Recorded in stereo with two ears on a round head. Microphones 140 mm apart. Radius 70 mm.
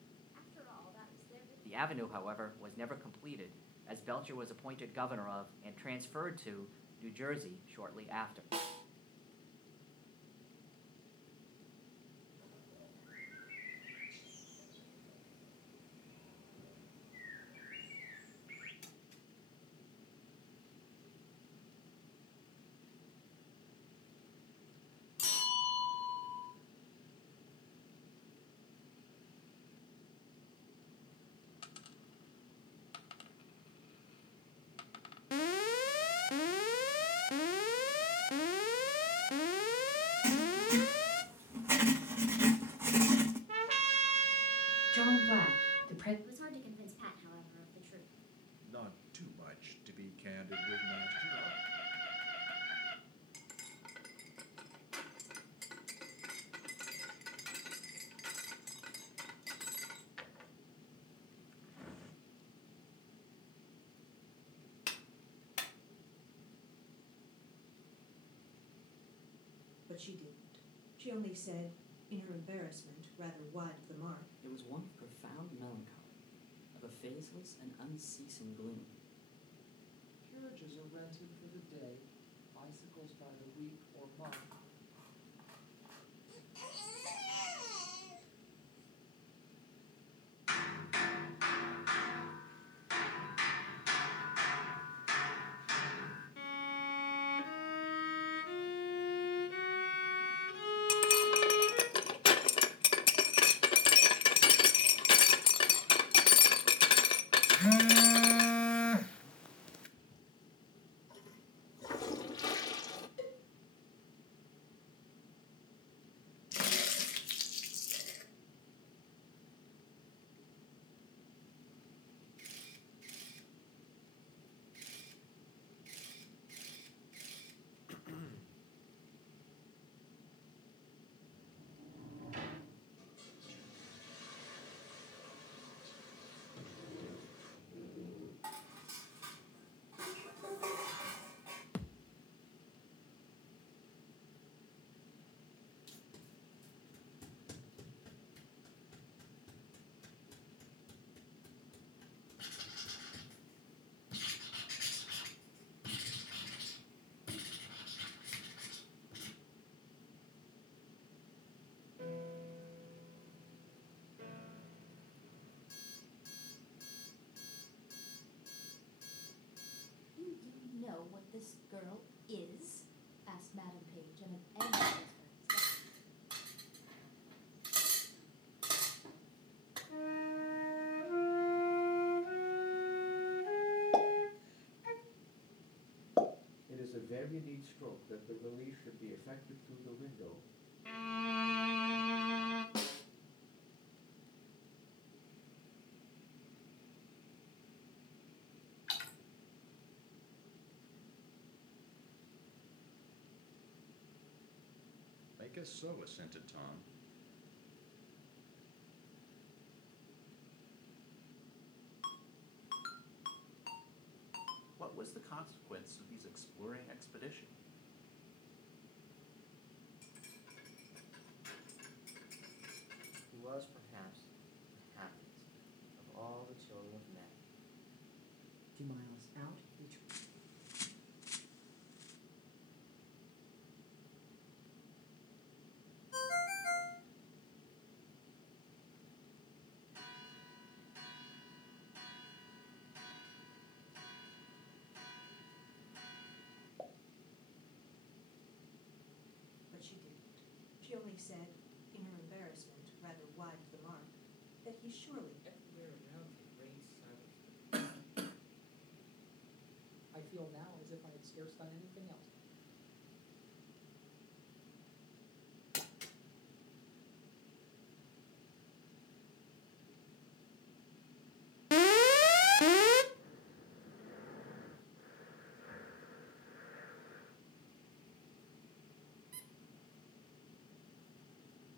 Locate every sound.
0.3 s a woman speaking: 20° left (ahead or behind), 3 m
1.6 s a man speaking: 10° right (ahead or behind), 1.0 m
8.5 s a snare drum: 35° right (ahead or behind), 1.0 m
12.4 s a bird: 25° left (ahead or behind), 4 m
18.8 s crumpling: 45° left (ahead or behind), 4.5 m
25.2 s a bell: 45° left (ahead or behind), 2 m
31.6 s a dropped coin: 35° left (ahead or behind), 0.6 m
35.3 s an alarm: 60° left (ahead or behind), 0.5 m
40.2 s writing: 15° right (ahead or behind), 0.8 m
43.5 s a trumpet: 40° right (ahead or behind), 0.9 m
44.9 s a woman speaking: 30° left (ahead or behind), 4.5 m
46.2 s a woman speaking: 85° right, 2.0 m
48.6 s a man speaking: 75° right (ahead or behind), 1.2 m
50.5 s a scream: 20° left (ahead or behind), 3 m
53.3 s cutlery clinking: centre (ahead or behind), 1.2 m
60.2 s a drawer: centre (ahead or behind), 0.8 m
64.9 s a clap: 45° left (ahead or behind), 1.5 m
69.9 s a woman speaking: 35° right (ahead or behind), 1.7 m
74.4 s a man speaking: 40° left (ahead or behind), 1.6 m
80.2 s a woman speaking: 45° left (ahead or behind), 3.5 m
84.2 s scissors: 15° right (ahead or behind), 1.7 m
86.3 s a baby crying: 35° left (ahead or behind), 2 m
90.5 s hammering: 75° left (ahead or behind), 2.5 m
96.4 s a violin: 75° left (ahead or behind), 1.0 m
100.9 s cutlery clinking: 35° left (ahead or behind), 0.6 m
107.5 s a phone buzzing: 5° left (ahead or behind), 0.6 m
110.0 s a toilet flushing: 25° left (ahead or behind), 0.5 m
113.2 s a cowbell: 85° left, 2.5 m
116.5 s a crack: 60° left (ahead or behind), 1.2 m
122.4 s a camera shutter: 50° right (ahead or behind), 1.6 m
127.9 s throat clearing: 50° left (ahead or behind), 0.7 m
131.3 s a sliding door: 55° right (ahead or behind), 1.8 m
133.0 s a toilet flushing: 20° left (ahead or behind), 4.5 m
136.6 s a sliding door: 35° left (ahead or behind), 1.5 m
138.4 s dishes clattering: 20° right (ahead or behind), 1.6 m
141.8 s a thud: 10° left (ahead or behind), 0.6 m
145.9 s tape being pulled: 25° left (ahead or behind), 4 m
152.4 s writing: 70° left (ahead or behind), 5 m
158.3 s a finger snap: 60° left (ahead or behind), 2.5 m
162.0 s a piano: 50° right (ahead or behind), 1.4 m
165.7 s an alarm clock: 65° left (ahead or behind), 5 m
170.2 s a woman speaking: 25° left (ahead or behind), 1.5 m
174.6 s dishes clattering: 30° right (ahead or behind), 1.6 m
179.9 s a flute: 70° left (ahead or behind), 2.5 m
183.9 s a pop: 5° right (ahead or behind), 1.5 m
186.7 s a man speaking: 50° left (ahead or behind), 3.5 m
190.8 s a violin: 5° left (ahead or behind), 1.1 m
192.8 s a snare drum: 30° left (ahead or behind), 1.6 m
198.9 s a splash: 75° left (ahead or behind), 2.5 m
205.4 s a man speaking: 65° right (ahead or behind), 1.2 m
212.0 s a ringtone: 65° left (ahead or behind), 1.4 m
214.8 s a man speaking: 15° left (ahead or behind), 1.5 m
220.0 s cutlery clinking: 60° left (ahead or behind), 3.5 m
223.3 s a man speaking: 25° right (ahead or behind), 1.8 m
228.8 s a man speaking: 55° right (ahead or behind), 0.9 m
230.1 s a bird: 20° left (ahead or behind), 0.7 m
236.1 s a ringtone: 45° left (ahead or behind), 1.6 m
239.9 s a bell: 15° right (ahead or behind), 1.8 m
246.8 s a pop: 10° right (ahead or behind), 0.8 m
249.7 s a woman speaking: 30° left (ahead or behind), 3 m
255.4 s a man speaking: 40° left (ahead or behind), 4 m
257.7 s a cough: 40° right (ahead or behind), 1.1 m
260.1 s a man speaking: 25° right (ahead or behind), 1.6 m
265.7 s crumpling: 50° left (ahead or behind), 2.5 m
271.7 s an alarm: 55° left (ahead or behind), 0.6 m
273.1 s breathing: 60° left (ahead or behind), 1.5 m
279.3 s a squeak: 55° right (ahead or behind), 0.8 m